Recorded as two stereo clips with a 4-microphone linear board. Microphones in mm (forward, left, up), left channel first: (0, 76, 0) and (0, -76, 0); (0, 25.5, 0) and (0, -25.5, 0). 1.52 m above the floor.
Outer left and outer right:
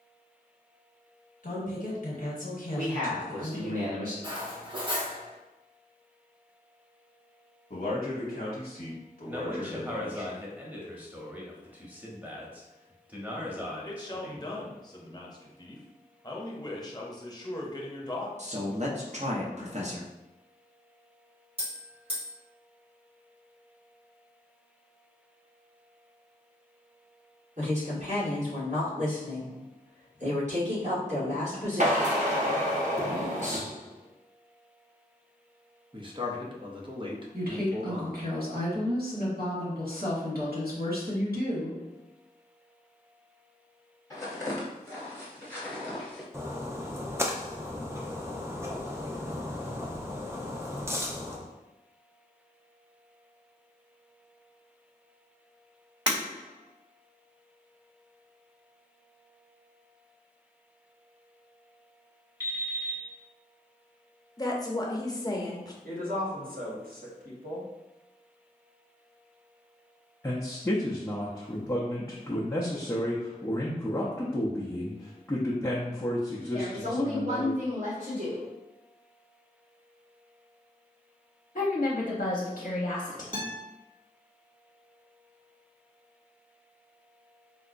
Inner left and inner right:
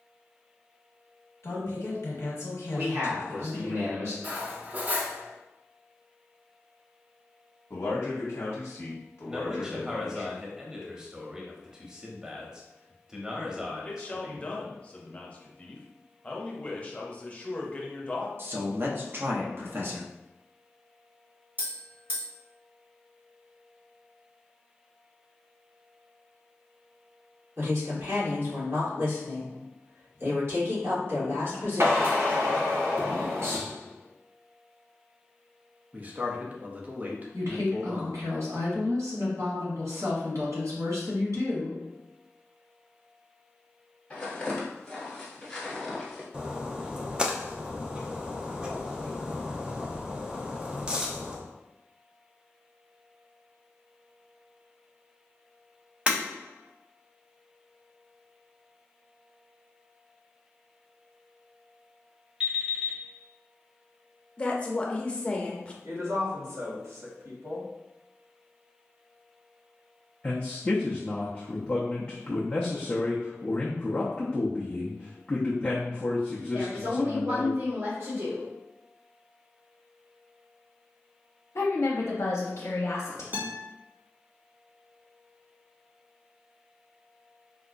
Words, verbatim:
Don Pickett and Ansel We Hammond. have was the unanimous vote. The larger the county seat, the Knowing larger the Shahrazad had ended her story of the two Sinbads, Dinarzad. It shall be done, said the master thief. I only wish I was as sure of getting your dog. So let's try it, Professor. But his companions were not listening. They were taking up their last position. We started a little late. You'd hate Uncle Carol's idleness and abominable self-indulgence worse than you do. That's what he's saying. It is often so with sick people. Hence, it is not repugnant to a necessary or incorruptible being to depend for its existence. There is only on one thing left to do. I remember the buzz of curiosity.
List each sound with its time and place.
1.4 s a woman speaking: 60° left (ahead or behind), 1.0 m
2.8 s a man speaking: 65° right (ahead or behind), 0.8 m
4.2 s cutlery clinking: 30° right (ahead or behind), 0.7 m
7.7 s a man speaking: 60° left (ahead or behind), 0.9 m
9.3 s a man speaking: 10° right (ahead or behind), 0.6 m
13.8 s a man speaking: 25° left (ahead or behind), 0.7 m
18.4 s a man speaking: 50° right (ahead or behind), 0.8 m
21.6 s a bell: 35° right (ahead or behind), 1.5 m
27.6 s a woman speaking: 50° right (ahead or behind), 1.7 m
31.8 s a drill: 55° right (ahead or behind), 1.0 m
35.9 s a man speaking: 35° right (ahead or behind), 0.6 m
37.3 s a woman speaking: 75° right (ahead or behind), 1.6 m
44.1 s footsteps: 20° left (ahead or behind), 1.7 m; by 46.2 s 5° left (ahead or behind), 1.5 m
46.3 s a splash: 15° right (ahead or behind), 0.5 m
56.1 s breaking glass: 30° right (ahead or behind), 2.0 m
62.4 s an alarm clock: 25° right (ahead or behind), 1.1 m
64.4 s a woman speaking: 25° left (ahead or behind), 0.6 m
65.8 s a woman speaking: 70° right (ahead or behind), 1.4 m
70.2 s a man speaking: 15° left (ahead or behind), 0.6 m
76.5 s a woman speaking: 55° right (ahead or behind), 1.6 m
81.5 s a woman speaking: 60° left (ahead or behind), 0.6 m
83.3 s a guitar: 35° right (ahead or behind), 1.5 m